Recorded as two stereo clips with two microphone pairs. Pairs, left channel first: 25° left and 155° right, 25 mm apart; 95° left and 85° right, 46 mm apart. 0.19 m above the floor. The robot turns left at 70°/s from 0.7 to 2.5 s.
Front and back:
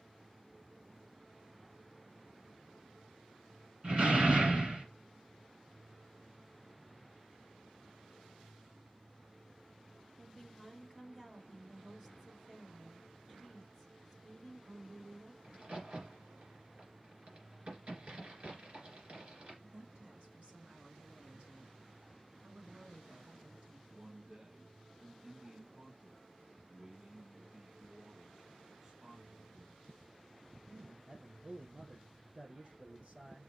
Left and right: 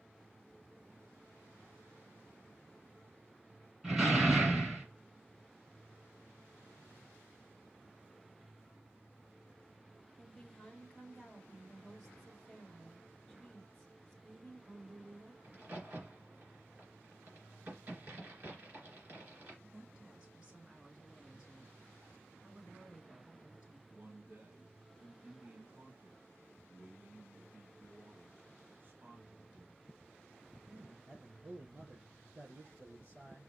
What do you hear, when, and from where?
3.8 s a door slam: 160° right, 1.8 m
10.2 s a woman speaking: 165° left, 1.5 m
15.4 s a crack: 125° right, 3 m
19.6 s a woman speaking: 150° right, 2.5 m
23.9 s a man speaking: 95° right, 1.8 m
30.7 s a man speaking: 115° right, 4 m